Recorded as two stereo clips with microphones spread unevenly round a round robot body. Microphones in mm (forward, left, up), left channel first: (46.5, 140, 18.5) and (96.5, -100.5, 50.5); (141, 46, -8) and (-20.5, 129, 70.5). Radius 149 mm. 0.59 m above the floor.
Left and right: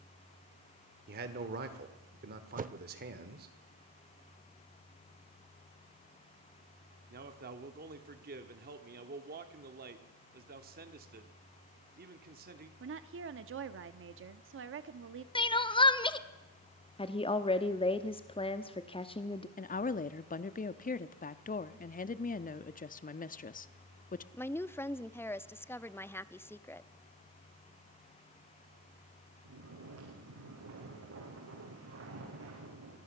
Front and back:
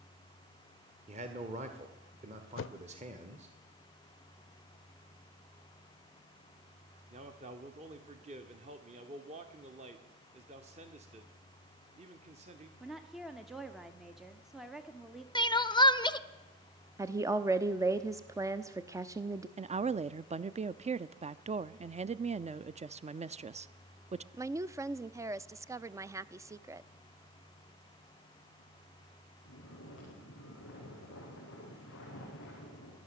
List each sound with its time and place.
1.1 s a man speaking: 135° right, 1.5 m
2.6 s a whoosh: 20° right, 0.6 m
7.1 s a man speaking: 135° right, 1.4 m
12.8 s a woman speaking: 90° right, 0.9 m
15.3 s crying: 35° left, 0.9 m
17.0 s a woman speaking: 55° left, 1.0 m
19.6 s a woman speaking: 80° left, 0.7 m
24.3 s a woman speaking: 45° left, 0.6 m
29.4 s snoring: 55° right, 7 m